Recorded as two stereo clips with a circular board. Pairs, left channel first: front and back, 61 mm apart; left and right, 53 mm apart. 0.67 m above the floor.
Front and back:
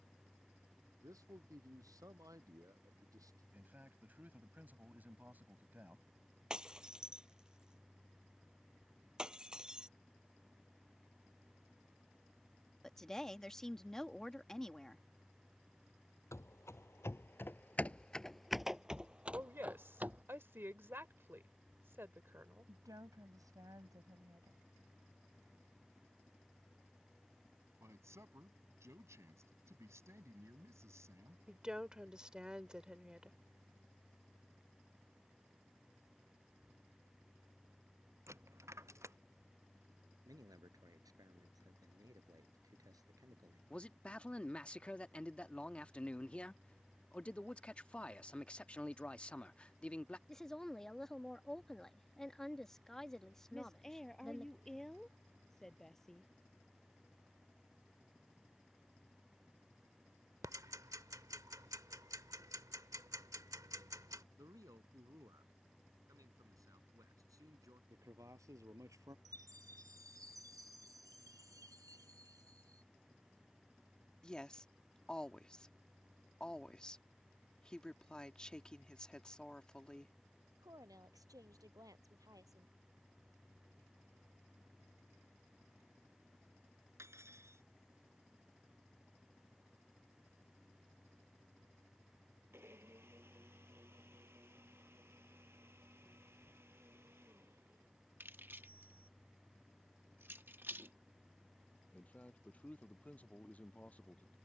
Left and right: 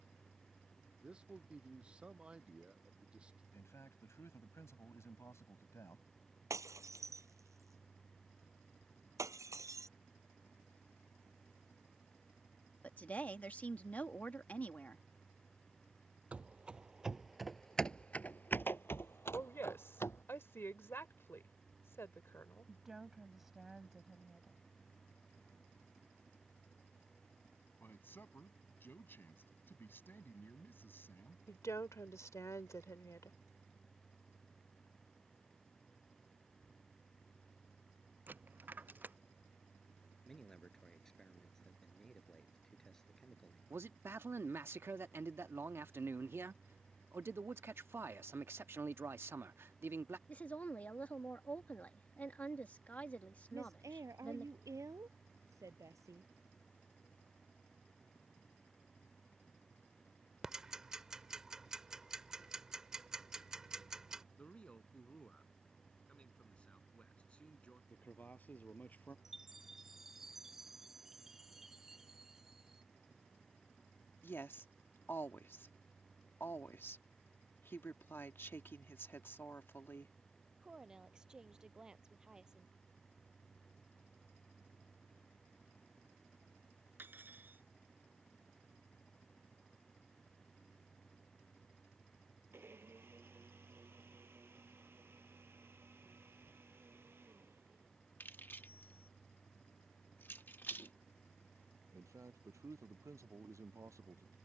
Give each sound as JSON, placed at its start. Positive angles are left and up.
{"t": 1.0, "sound": "a man speaking", "azimuth_deg": -160}
{"t": 3.5, "sound": "a man speaking", "azimuth_deg": 120}
{"t": 6.5, "sound": "breaking glass", "azimuth_deg": -105}
{"t": 12.8, "sound": "a woman speaking", "azimuth_deg": 70}
{"t": 16.3, "sound": "running footsteps", "azimuth_deg": -30}
{"t": 19.3, "sound": "a woman speaking", "azimuth_deg": 130}
{"t": 22.7, "sound": "a woman speaking", "azimuth_deg": -170}
{"t": 27.8, "sound": "a man speaking", "azimuth_deg": 140}
{"t": 31.5, "sound": "a woman speaking", "azimuth_deg": 105}
{"t": 38.3, "sound": "a dropped coin", "azimuth_deg": -140}
{"t": 40.2, "sound": "a man speaking", "azimuth_deg": 170}
{"t": 43.7, "sound": "a man speaking", "azimuth_deg": -65}
{"t": 50.3, "sound": "a woman speaking", "azimuth_deg": 70}
{"t": 53.5, "sound": "a woman speaking", "azimuth_deg": -85}
{"t": 60.4, "sound": "ticking", "azimuth_deg": -165}
{"t": 64.4, "sound": "a man speaking", "azimuth_deg": 160}
{"t": 67.9, "sound": "a man speaking", "azimuth_deg": 150}
{"t": 69.2, "sound": "a chime", "azimuth_deg": -170}
{"t": 74.2, "sound": "a woman speaking", "azimuth_deg": 70}
{"t": 80.6, "sound": "a woman speaking", "azimuth_deg": -165}
{"t": 87.0, "sound": "cutlery clinking", "azimuth_deg": -140}
{"t": 92.5, "sound": "a blender", "azimuth_deg": -130}
{"t": 98.2, "sound": "keys jangling", "azimuth_deg": 130}
{"t": 101.9, "sound": "a man speaking", "azimuth_deg": -70}